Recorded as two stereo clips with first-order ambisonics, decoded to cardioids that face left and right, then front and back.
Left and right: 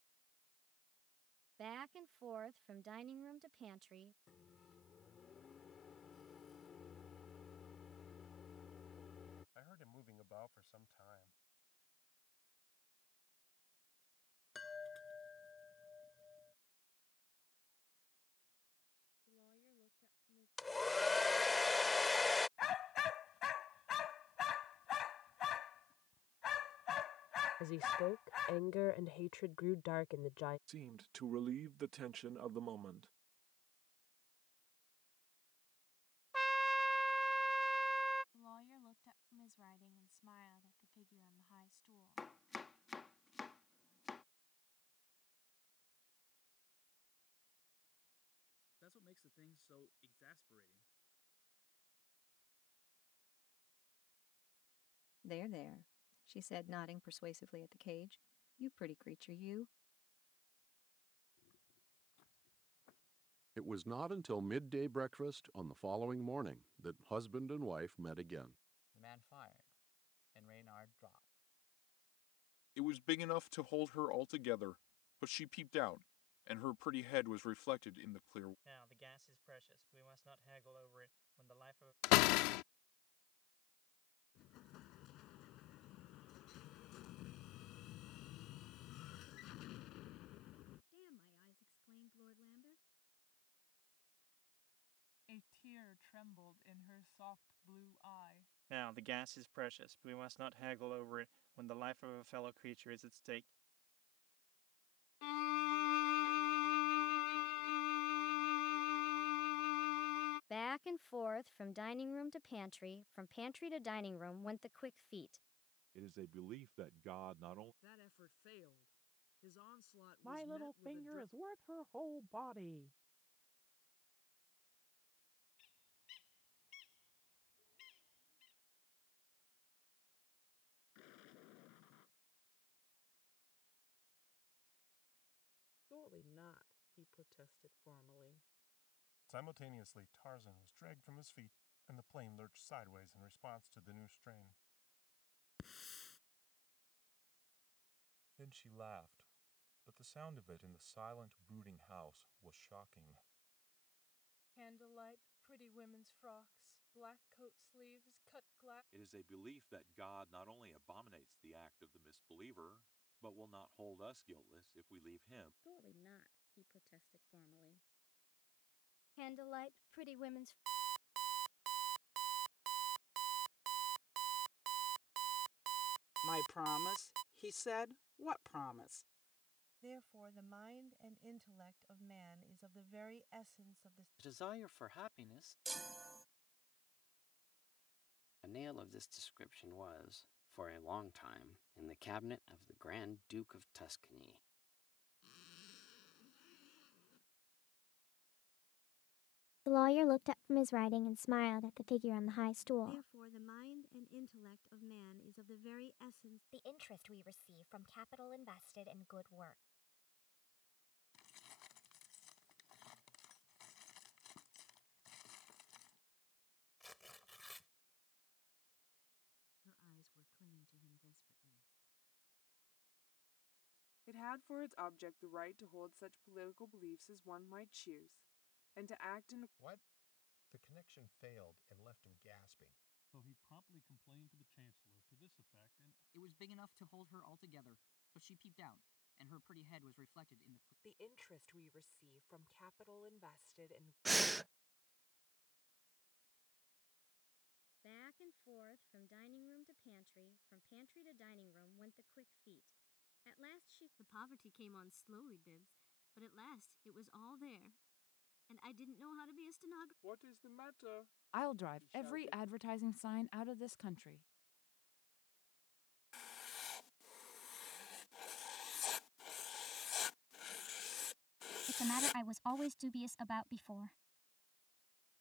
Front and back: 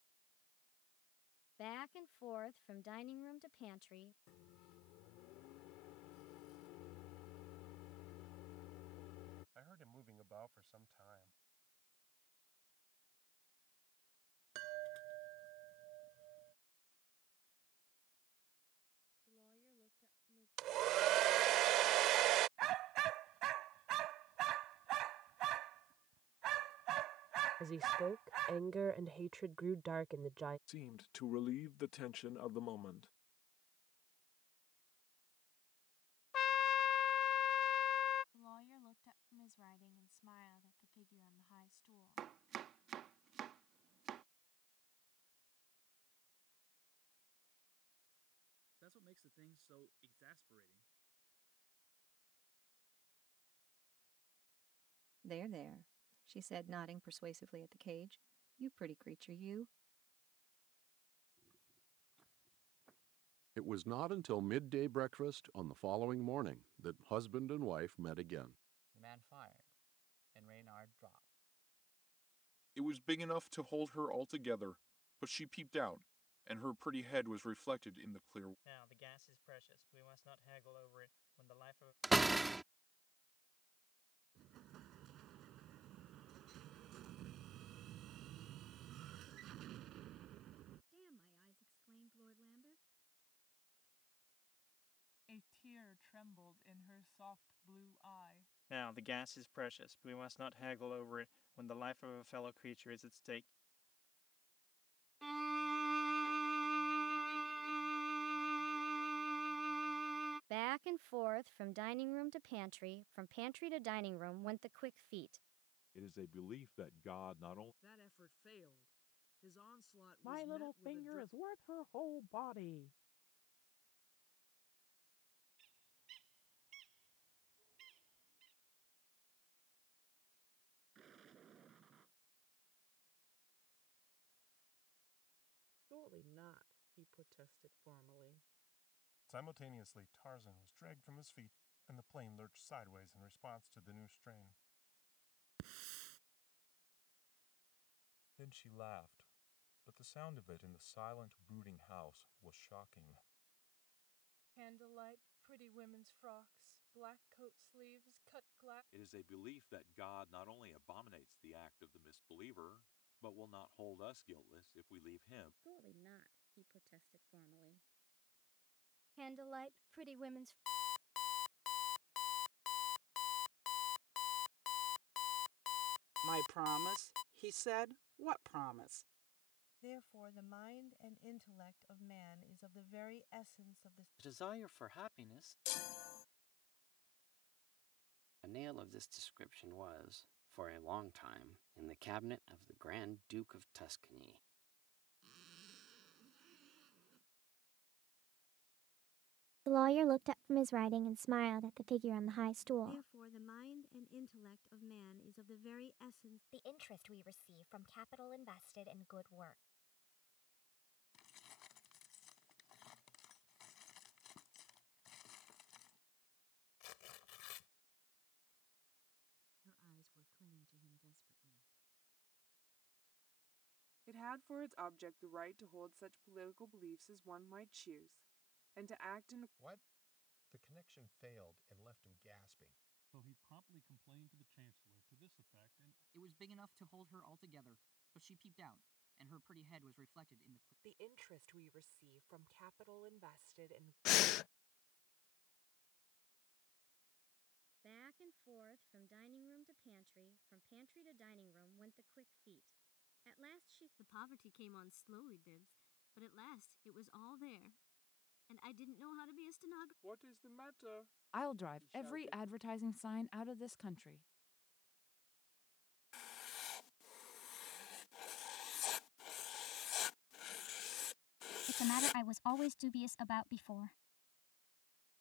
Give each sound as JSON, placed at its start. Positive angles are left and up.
{"t": 1.6, "sound": "a woman speaking", "azimuth_deg": -35}
{"t": 4.3, "sound": "a microwave", "azimuth_deg": 25}
{"t": 9.6, "sound": "a man speaking", "azimuth_deg": 120}
{"t": 14.6, "sound": "a chime", "azimuth_deg": 165}
{"t": 19.3, "sound": "a woman speaking", "azimuth_deg": 80}
{"t": 20.6, "sound": "a hair dryer", "azimuth_deg": 165}
{"t": 22.6, "sound": "a dog barking", "azimuth_deg": 140}
{"t": 27.6, "sound": "a woman speaking", "azimuth_deg": 110}
{"t": 30.7, "sound": "a man speaking", "azimuth_deg": -40}
{"t": 36.3, "sound": "a trumpet", "azimuth_deg": -10}
{"t": 38.3, "sound": "a woman speaking", "azimuth_deg": 40}
{"t": 42.2, "sound": "chopping", "azimuth_deg": 155}
{"t": 48.8, "sound": "a man speaking", "azimuth_deg": 145}
{"t": 55.2, "sound": "a woman speaking", "azimuth_deg": 125}
{"t": 61.4, "sound": "footsteps", "azimuth_deg": 105}
{"t": 63.6, "sound": "a man speaking", "azimuth_deg": -165}
{"t": 68.9, "sound": "a man speaking", "azimuth_deg": 135}
{"t": 72.8, "sound": "a man speaking", "azimuth_deg": 90}
{"t": 78.7, "sound": "a man speaking", "azimuth_deg": -10}
{"t": 82.0, "sound": "a door slam", "azimuth_deg": 95}
{"t": 84.3, "sound": "an explosion", "azimuth_deg": 130}
{"t": 90.9, "sound": "a woman speaking", "azimuth_deg": 100}
{"t": 95.3, "sound": "a woman speaking", "azimuth_deg": 75}
{"t": 98.7, "sound": "a man speaking", "azimuth_deg": -65}
{"t": 105.2, "sound": "a violin", "azimuth_deg": 95}
{"t": 110.5, "sound": "a woman speaking", "azimuth_deg": 165}
{"t": 116.0, "sound": "a man speaking", "azimuth_deg": -55}
{"t": 117.8, "sound": "a woman speaking", "azimuth_deg": 70}
{"t": 120.2, "sound": "a woman speaking", "azimuth_deg": -5}
{"t": 125.6, "sound": "a bird", "azimuth_deg": 130}
{"t": 130.9, "sound": "an explosion", "azimuth_deg": 115}
{"t": 135.9, "sound": "a woman speaking", "azimuth_deg": 145}
{"t": 139.3, "sound": "a man speaking", "azimuth_deg": 60}
{"t": 145.6, "sound": "a hiss", "azimuth_deg": 160}
{"t": 148.4, "sound": "a man speaking", "azimuth_deg": -20}
{"t": 154.6, "sound": "a woman speaking", "azimuth_deg": 165}
{"t": 158.9, "sound": "a man speaking", "azimuth_deg": -10}
{"t": 165.6, "sound": "a woman speaking", "azimuth_deg": 145}
{"t": 169.2, "sound": "a woman speaking", "azimuth_deg": 105}
{"t": 170.7, "sound": "an alarm clock", "azimuth_deg": -45}
{"t": 176.2, "sound": "a woman speaking", "azimuth_deg": 165}
{"t": 179.8, "sound": "a woman speaking", "azimuth_deg": -15}
{"t": 184.2, "sound": "a man speaking", "azimuth_deg": 45}
{"t": 185.7, "sound": "a chime", "azimuth_deg": -10}
{"t": 188.4, "sound": "a man speaking", "azimuth_deg": 150}
{"t": 195.2, "sound": "a zipper", "azimuth_deg": 125}
{"t": 199.7, "sound": "a woman speaking", "azimuth_deg": 125}
{"t": 202.8, "sound": "a woman speaking", "azimuth_deg": 60}
{"t": 206.5, "sound": "a woman speaking", "azimuth_deg": 45}
{"t": 211.1, "sound": "keys jangling", "azimuth_deg": 50}
{"t": 216.8, "sound": "tearing paper", "azimuth_deg": 5}
{"t": 219.6, "sound": "a woman speaking", "azimuth_deg": 120}
{"t": 224.1, "sound": "a woman speaking", "azimuth_deg": 120}
{"t": 229.6, "sound": "a man speaking", "azimuth_deg": 90}
{"t": 233.1, "sound": "a man speaking", "azimuth_deg": 145}
{"t": 236.1, "sound": "a man speaking", "azimuth_deg": 115}
{"t": 240.8, "sound": "a woman speaking", "azimuth_deg": 165}
{"t": 244.1, "sound": "breathing", "azimuth_deg": -10}
{"t": 247.8, "sound": "a woman speaking", "azimuth_deg": 115}
{"t": 254.0, "sound": "a woman speaking", "azimuth_deg": 25}
{"t": 260.0, "sound": "a woman speaking", "azimuth_deg": 85}
{"t": 261.3, "sound": "a woman speaking", "azimuth_deg": 70}
{"t": 266.1, "sound": "writing", "azimuth_deg": 40}
{"t": 271.7, "sound": "a woman speaking", "azimuth_deg": -5}